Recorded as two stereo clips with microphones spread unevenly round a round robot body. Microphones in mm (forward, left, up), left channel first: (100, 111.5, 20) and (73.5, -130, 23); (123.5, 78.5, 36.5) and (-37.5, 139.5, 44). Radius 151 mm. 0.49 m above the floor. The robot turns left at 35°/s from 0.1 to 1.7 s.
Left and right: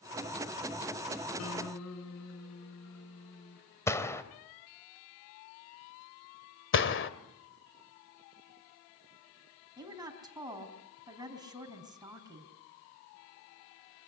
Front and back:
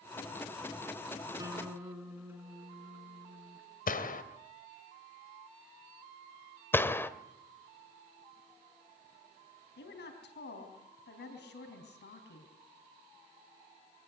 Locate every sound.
1.4 s a guitar: 95° left, 6 m; by 3.7 s 80° left, 6 m
3.9 s a gunshot: 5° left, 2.5 m
6.7 s a gunshot: 55° left, 1.8 m
9.8 s a woman speaking: 25° right, 4 m